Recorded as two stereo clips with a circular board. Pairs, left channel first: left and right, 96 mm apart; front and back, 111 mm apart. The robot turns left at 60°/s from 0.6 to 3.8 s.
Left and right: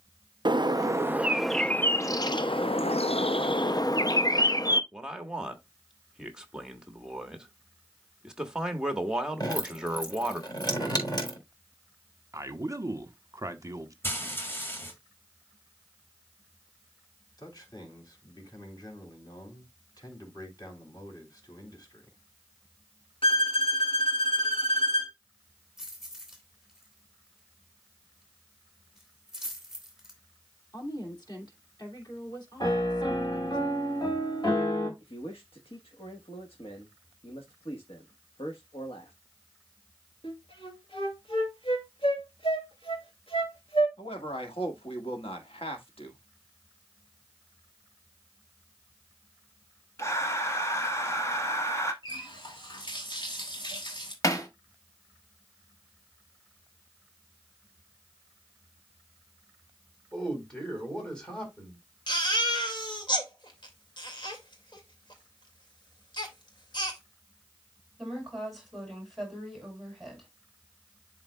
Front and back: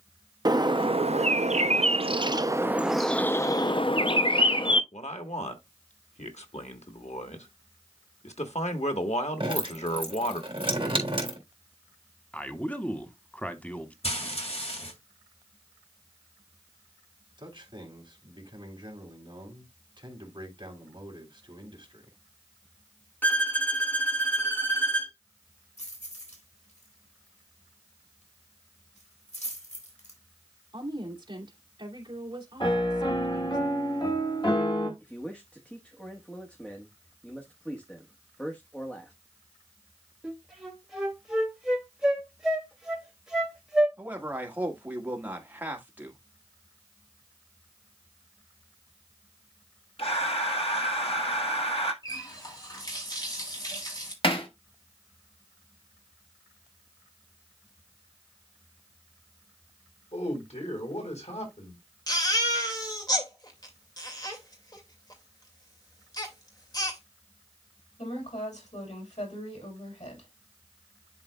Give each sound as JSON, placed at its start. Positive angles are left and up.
{"t": 0.5, "sound": "a bird", "azimuth_deg": -130, "distance_m": 0.6}
{"t": 4.9, "sound": "a man speaking", "azimuth_deg": -5, "distance_m": 1.4}
{"t": 9.4, "sound": "dripping", "azimuth_deg": 135, "distance_m": 4.0}
{"t": 12.3, "sound": "a man speaking", "azimuth_deg": -70, "distance_m": 0.9}
{"t": 14.0, "sound": "frying", "azimuth_deg": 25, "distance_m": 2.0}
{"t": 17.4, "sound": "a man speaking", "azimuth_deg": 135, "distance_m": 3.0}
{"t": 23.2, "sound": "a violin", "azimuth_deg": 75, "distance_m": 1.9}
{"t": 25.8, "sound": "keys jangling", "azimuth_deg": -5, "distance_m": 3.0}
{"t": 30.7, "sound": "a woman speaking", "azimuth_deg": 135, "distance_m": 2.5}
{"t": 32.6, "sound": "a piano", "azimuth_deg": 45, "distance_m": 1.8}
{"t": 35.0, "sound": "a man speaking", "azimuth_deg": 80, "distance_m": 1.3}
{"t": 40.2, "sound": "a flute", "azimuth_deg": 95, "distance_m": 2.0}
{"t": 44.0, "sound": "a man speaking", "azimuth_deg": 105, "distance_m": 1.8}
{"t": 50.0, "sound": "breathing", "azimuth_deg": 30, "distance_m": 1.3}
{"t": 52.0, "sound": "a running tap", "azimuth_deg": 50, "distance_m": 2.5}
{"t": 54.2, "sound": "hammering", "azimuth_deg": 35, "distance_m": 1.4}
{"t": 60.1, "sound": "a man speaking", "azimuth_deg": 10, "distance_m": 4.0}
{"t": 62.1, "sound": "a baby crying", "azimuth_deg": 55, "distance_m": 2.0}
{"t": 68.0, "sound": "a woman speaking", "azimuth_deg": 0, "distance_m": 7.5}